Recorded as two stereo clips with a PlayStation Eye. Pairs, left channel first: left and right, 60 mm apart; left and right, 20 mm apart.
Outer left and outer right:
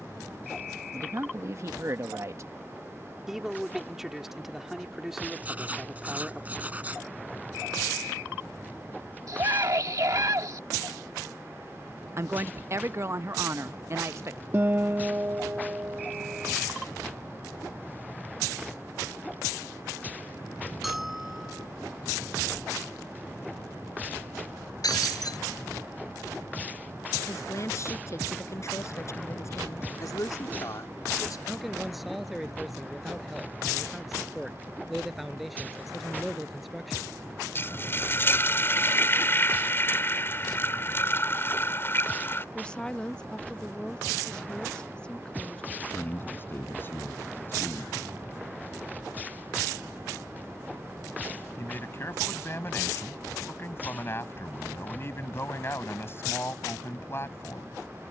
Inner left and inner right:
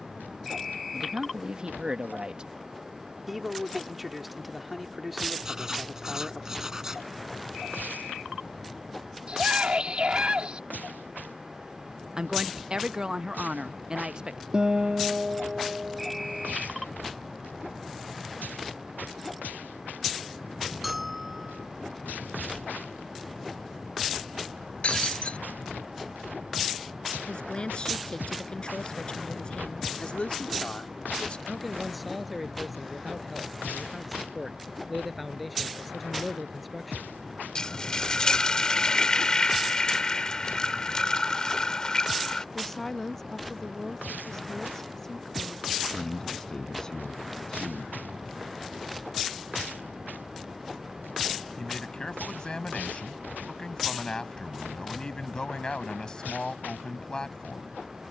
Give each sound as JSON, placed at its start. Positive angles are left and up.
{"t": 0.9, "sound": "a man speaking", "side_deg": -45}
{"t": 3.3, "sound": "a man speaking", "side_deg": -5}
{"t": 5.4, "sound": "writing", "side_deg": -25}
{"t": 9.3, "sound": "a scream", "side_deg": -65}
{"t": 12.2, "sound": "a woman speaking", "side_deg": -40}
{"t": 14.5, "sound": "a guitar", "side_deg": -35}
{"t": 20.8, "sound": "a bell", "side_deg": -5}
{"t": 24.8, "sound": "breaking glass", "side_deg": 80}
{"t": 27.3, "sound": "a woman speaking", "side_deg": 50}
{"t": 30.0, "sound": "a man speaking", "side_deg": 70}
{"t": 31.5, "sound": "a man speaking", "side_deg": 0}
{"t": 37.5, "sound": "frying", "side_deg": 35}
{"t": 42.5, "sound": "a woman speaking", "side_deg": 15}
{"t": 45.8, "sound": "a man speaking", "side_deg": 35}
{"t": 51.6, "sound": "a man speaking", "side_deg": 40}